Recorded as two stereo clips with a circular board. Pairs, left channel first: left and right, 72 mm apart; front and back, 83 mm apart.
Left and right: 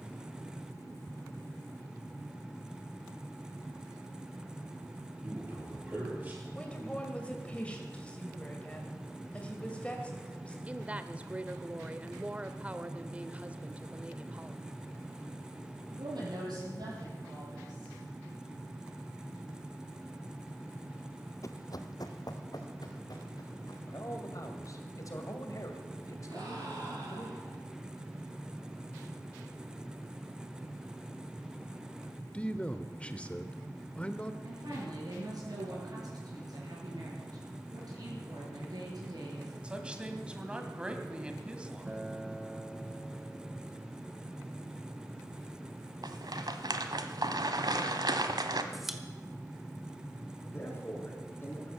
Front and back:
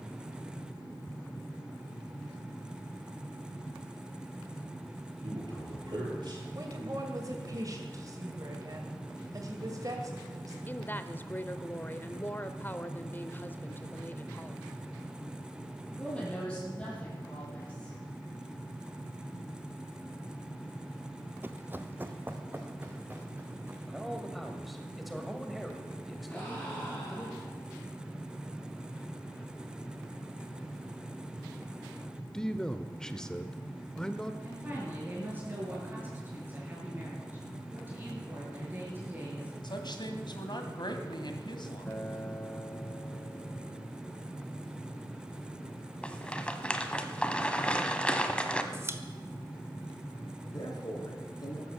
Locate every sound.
5.2 s a man speaking: 160° right, 8 m
6.5 s a woman speaking: 155° left, 2 m
10.7 s a woman speaking: 40° right, 0.9 m
15.9 s a woman speaking: 75° right, 9 m
21.4 s running footsteps: 120° left, 0.6 m; by 23.8 s 115° left, 4 m
23.9 s a man speaking: 90° left, 2 m
26.3 s a gasp: 75° right, 5.5 m
32.3 s a man speaking: 65° left, 0.9 m
34.4 s a woman speaking: 115° right, 7 m
39.6 s a woman speaking: 15° right, 1.9 m
41.9 s a guitar: 25° right, 1.1 m
46.0 s a rattle: 75° right, 1.1 m
48.7 s a pop: 175° right, 1.1 m
50.5 s a man speaking: 35° left, 4 m